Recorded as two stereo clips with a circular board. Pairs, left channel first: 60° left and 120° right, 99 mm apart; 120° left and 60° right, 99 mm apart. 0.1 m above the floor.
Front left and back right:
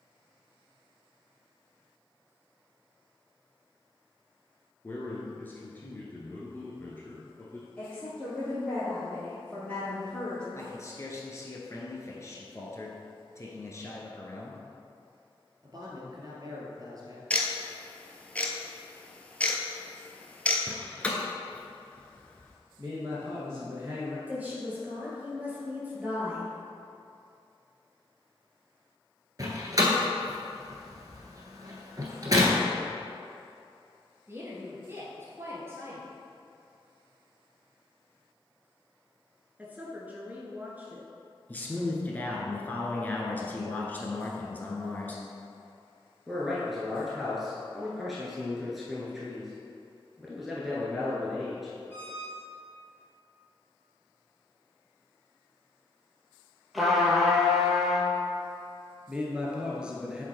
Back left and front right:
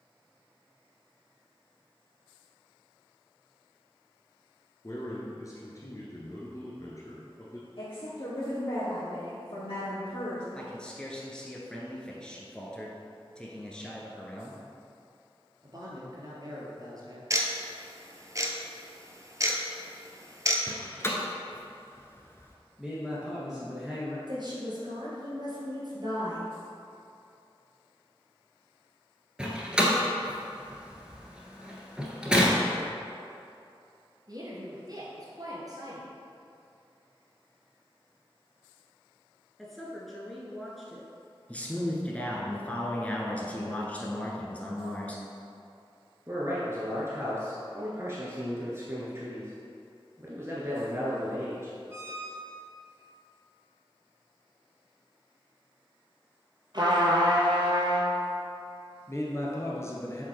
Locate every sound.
4.8 s a man speaking: 115° left, 1.5 m
7.8 s a woman speaking: 125° left, 2.5 m
10.5 s a man speaking: 45° left, 1.2 m
15.6 s a man speaking: 90° right, 1.8 m
17.3 s ticking: 15° right, 0.8 m
20.7 s a door slam: 115° left, 0.9 m
22.8 s a man speaking: 145° right, 1.6 m
24.3 s a woman speaking: 55° right, 2 m
29.4 s a door slam: 135° right, 1.3 m
34.3 s a woman speaking: 70° right, 1.3 m
39.6 s a woman speaking: 150° right, 1.1 m
41.5 s a man speaking: 80° left, 1.2 m
46.3 s a man speaking: 35° right, 1.4 m
51.9 s a squeak: 5° right, 1.8 m
56.7 s a trumpet: 30° right, 1.4 m
59.1 s a man speaking: 165° left, 1.4 m